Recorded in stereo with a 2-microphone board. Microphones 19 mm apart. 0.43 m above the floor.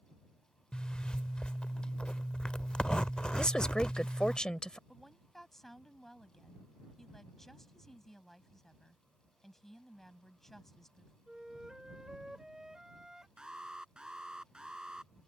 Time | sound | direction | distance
0.7 | a zipper | 60° left (ahead or behind) | ?
3.4 | a woman speaking | 50° left (ahead or behind) | ?
4.9 | a woman speaking | 20° left (ahead or behind) | ?
11.3 | a flute | 40° right (ahead or behind) | ?
13.4 | an alarm | 50° right (ahead or behind) | ?